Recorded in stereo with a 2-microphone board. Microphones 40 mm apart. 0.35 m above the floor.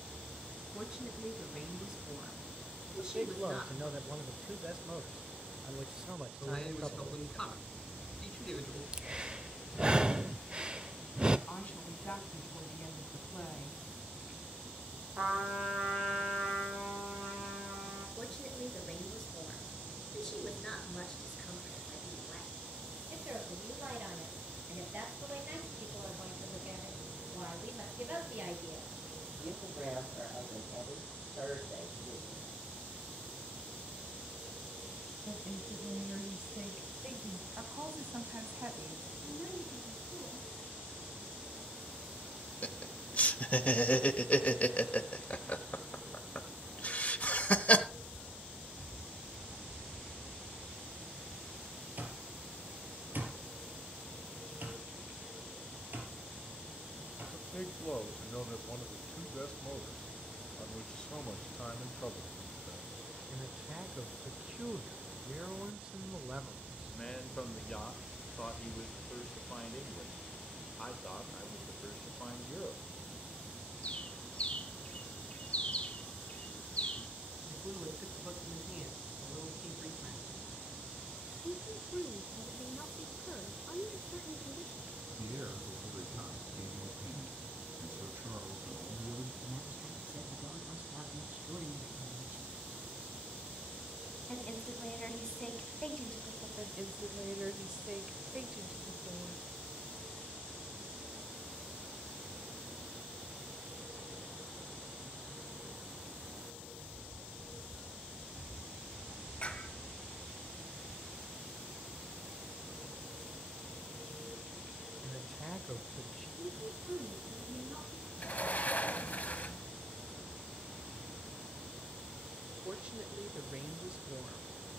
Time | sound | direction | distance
0.7 | a woman speaking | 15° right (ahead or behind) | 3.5 m
2.9 | a man speaking | 20° right (ahead or behind) | 0.9 m
6.4 | a man speaking | 15° left (ahead or behind) | 3 m
8.9 | breathing | 25° right (ahead or behind) | 0.6 m
11.5 | a woman speaking | 35° left (ahead or behind) | 2 m
15.2 | a trumpet | 30° right (ahead or behind) | 5.5 m
18.2 | a woman speaking | 10° left (ahead or behind) | 4.5 m
23.1 | a woman speaking | 40° right (ahead or behind) | 8 m
29.3 | a man speaking | 30° right (ahead or behind) | 8 m
35.3 | a woman speaking | 25° right (ahead or behind) | 2.5 m
37.6 | a woman speaking | 55° right (ahead or behind) | 3 m
39.2 | a woman speaking | 75° right (ahead or behind) | 5 m
42.6 | laughter | 35° left (ahead or behind) | 1.1 m
52.0 | an alarm clock | 50° right (ahead or behind) | 3.5 m
57.2 | a man speaking | 25° left (ahead or behind) | 1.4 m
63.3 | a man speaking | 20° right (ahead or behind) | 0.9 m
66.9 | a man speaking | 20° left (ahead or behind) | 1.3 m
73.8 | a bird | 30° left (ahead or behind) | 1.6 m
77.5 | a man speaking | 25° right (ahead or behind) | 3 m
81.4 | a woman speaking | 20° left (ahead or behind) | 0.9 m
85.2 | a man speaking | 70° right (ahead or behind) | 4 m
89.4 | a man speaking | 35° right (ahead or behind) | 3 m
94.3 | a woman speaking | 15° left (ahead or behind) | 2.5 m
96.6 | a woman speaking | 15° right (ahead or behind) | 1.1 m
109.4 | a clap | 25° left (ahead or behind) | 2.5 m
115.0 | a man speaking | 5° left (ahead or behind) | 1.2 m
116.4 | a woman speaking | 15° right (ahead or behind) | 4.5 m
118.2 | a sliding door | 40° left (ahead or behind) | 0.6 m
122.6 | a woman speaking | 30° right (ahead or behind) | 1.1 m